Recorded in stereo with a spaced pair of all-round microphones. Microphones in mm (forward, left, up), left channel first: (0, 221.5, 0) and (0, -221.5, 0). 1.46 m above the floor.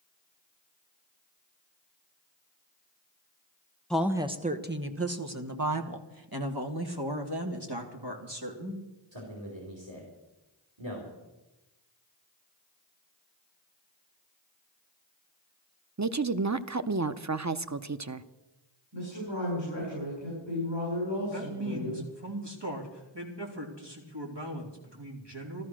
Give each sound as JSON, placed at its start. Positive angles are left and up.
{"t": 3.9, "sound": "a woman speaking", "side_deg": 0, "distance_m": 0.8}
{"t": 9.1, "sound": "a man speaking", "side_deg": -85, "distance_m": 3.5}
{"t": 16.0, "sound": "a woman speaking", "side_deg": -40, "distance_m": 0.6}
{"t": 18.9, "sound": "a woman speaking", "side_deg": -80, "distance_m": 7.0}
{"t": 21.3, "sound": "a man speaking", "side_deg": -65, "distance_m": 3.0}